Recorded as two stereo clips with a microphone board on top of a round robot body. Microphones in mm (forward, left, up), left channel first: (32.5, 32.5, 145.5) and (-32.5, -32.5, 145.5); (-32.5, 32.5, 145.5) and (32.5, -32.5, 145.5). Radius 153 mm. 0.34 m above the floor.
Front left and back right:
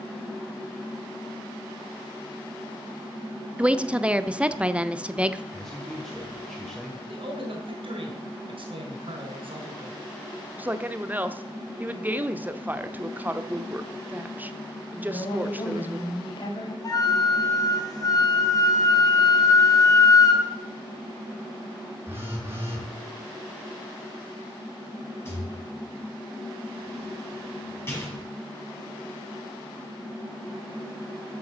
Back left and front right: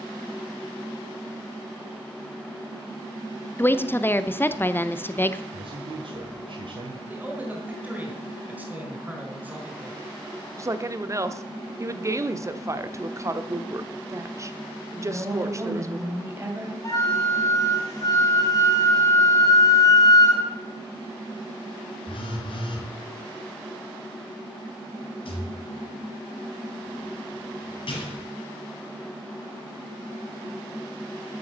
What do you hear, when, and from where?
3.6 s a woman speaking: 165° left, 0.9 m
5.5 s a man speaking: 40° right, 1.8 m
7.1 s a man speaking: 120° right, 3.5 m
10.6 s a woman speaking: 75° right, 1.2 m
15.0 s a woman speaking: 20° left, 4 m
16.8 s a flute: 90° left, 3.5 m
22.1 s a phone buzzing: 160° left, 4.5 m
25.2 s a rattle: 110° left, 5 m